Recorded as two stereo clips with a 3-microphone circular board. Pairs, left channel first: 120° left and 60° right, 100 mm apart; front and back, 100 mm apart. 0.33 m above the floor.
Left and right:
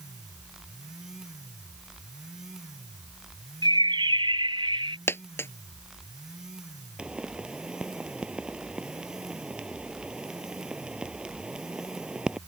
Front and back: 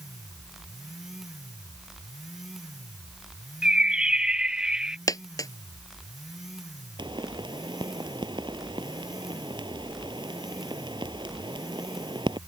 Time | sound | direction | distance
3.6 | a bird | 100° right | ?
5.1 | a dropped coin | 55° left | ?
7.0 | a pop | 140° right | ?